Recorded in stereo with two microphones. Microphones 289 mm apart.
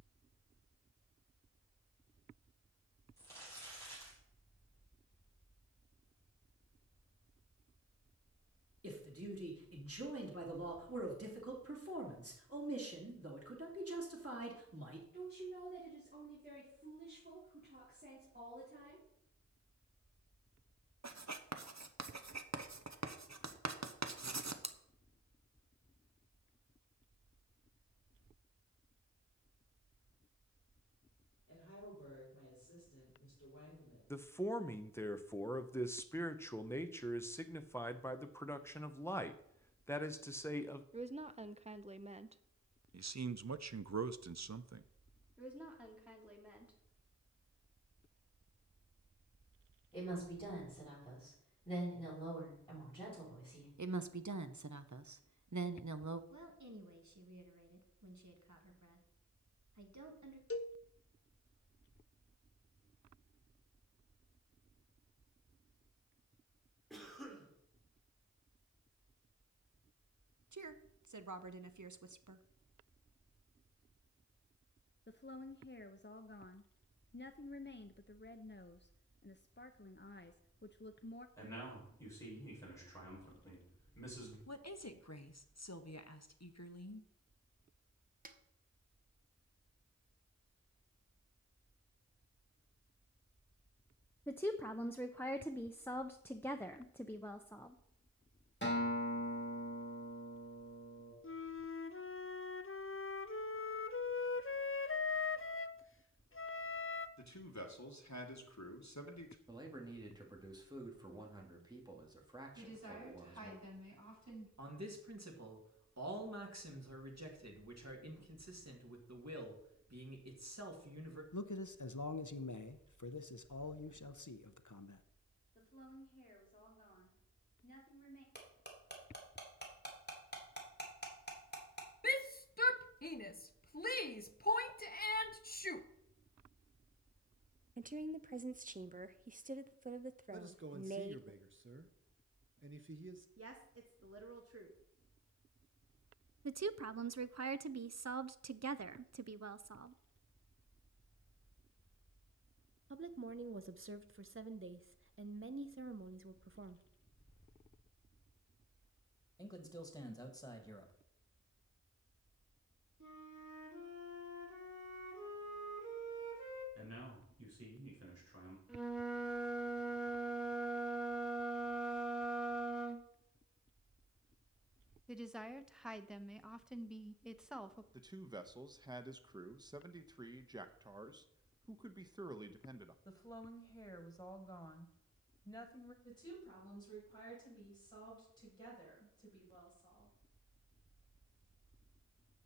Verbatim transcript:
If the duty enjoined by the law were of difficult performance, omission, though it could not be justified, might... Don't you know that it is only very foolish folk who talk sense all the time? The forming, therefore, of this spiritual nature is signified by the production of light, that is to say, of... It was not unkindly meant. He seems much engrossed in something. It was not unkindly meant. It must be done, said Athos. Then, in a lower and more gentle voice, he... It must be done, said Athos. Then, in a low... Well, anyway, she reiterated, when she had caught her breath. I don't under... Cheer, said Robert in a fierce whisper. The flowing hair was all gone. Nothing remained but the red nose and the sparkling eyes, which looked more... And now, you see, he finished triumphantly. Missus What is it, Grace? Sylvia asked eagerly. The two problems require to be solved together to be well solved. The two vessels had as crew seventy... The labor needed to produce food for one hundred people is a fraction. The desire to hide them may often... On this principle, all maxims are rejected which are inconsistent with the will, being itself universal. Look at us as long as you may, for this is all you shall see of the combat. The flowing hair was all gone. Nothing remained. Mister Penis, please point and shoot! Entering the presence chamber, he stood at the foot of the throne. Let us go and, and see your beggar, sir. And if he is... Yes, it's the literal truth. The two problems require to be solved together to be well solved. Public mourning was observed for seven days, and many ceremonies were performed. England still stands outside Europe. And now, you see, he finished triumphant. The desire to hide them may often be itself a... The two vessels had as crew seventy-three jack-tars, who could be thoroughly depended on. The flowing hair was all gone. Nothing... Re- the two problems require to be solved together to be well solved.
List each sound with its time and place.
3.2 s crumpling: 10° left (ahead or behind), 7 m
8.8 s a man speaking: 55° right (ahead or behind), 3 m
15.1 s a woman speaking: 35° right (ahead or behind), 4 m
21.0 s writing: 65° right (ahead or behind), 0.8 m
24.6 s chewing: 20° right (ahead or behind), 0.7 m
31.5 s a woman speaking: 50° left (ahead or behind), 4.5 m
34.1 s a man speaking: 10° left (ahead or behind), 0.8 m
40.9 s a woman speaking: 20° right (ahead or behind), 0.6 m
42.9 s a man speaking: 65° right (ahead or behind), 0.6 m
45.4 s a woman speaking: 5° right (ahead or behind), 2.5 m
49.9 s a woman speaking: 15° left (ahead or behind), 7.5 m
53.8 s a woman speaking: 75° right (ahead or behind), 0.8 m
56.3 s a woman speaking: 75° right (ahead or behind), 2.0 m
60.5 s a cowbell: 50° left (ahead or behind), 0.6 m
66.9 s a cough: centre (ahead or behind), 3 m
70.5 s a woman speaking: 85° right, 0.8 m
75.1 s a woman speaking: 40° left (ahead or behind), 0.5 m
81.4 s a man speaking: 10° left (ahead or behind), 6 m
84.5 s a woman speaking: 60° left (ahead or behind), 1.0 m
88.2 s a snare drum: 30° right (ahead or behind), 0.9 m
94.3 s a woman speaking: 10° left (ahead or behind), 0.5 m
98.6 s a guitar: 40° left (ahead or behind), 3 m
101.2 s a flute: 45° left (ahead or behind), 0.5 m
107.2 s a man speaking: 70° left (ahead or behind), 1.6 m
109.5 s a man speaking: 15° right (ahead or behind), 2 m
112.5 s a woman speaking: 70° right (ahead or behind), 7 m
114.6 s a man speaking: 65° right (ahead or behind), 2.5 m
121.3 s a man speaking: 85° left, 0.7 m
125.5 s a woman speaking: 30° left (ahead or behind), 4 m
128.3 s cutlery clinking: 35° left (ahead or behind), 2.5 m
132.0 s a shout: 30° left (ahead or behind), 0.7 m
137.8 s a woman speaking: 30° right (ahead or behind), 0.6 m
140.3 s a man speaking: 45° right (ahead or behind), 0.9 m
143.4 s a woman speaking: 55° right (ahead or behind), 1.1 m
146.4 s a woman speaking: 65° right (ahead or behind), 0.5 m
152.9 s a woman speaking: 45° right (ahead or behind), 0.7 m
159.4 s a man speaking: 10° left (ahead or behind), 1.3 m
163.0 s a flute: 85° right, 2 m
166.8 s a man speaking: 55° right (ahead or behind), 5 m
168.7 s a flute: 5° right (ahead or behind), 1.2 m
175.1 s a woman speaking: centre (ahead or behind), 0.7 m
177.9 s a man speaking: 15° right (ahead or behind), 0.8 m
183.1 s a woman speaking: 10° left (ahead or behind), 1.3 m
186.0 s a woman speaking: 15° left (ahead or behind), 7 m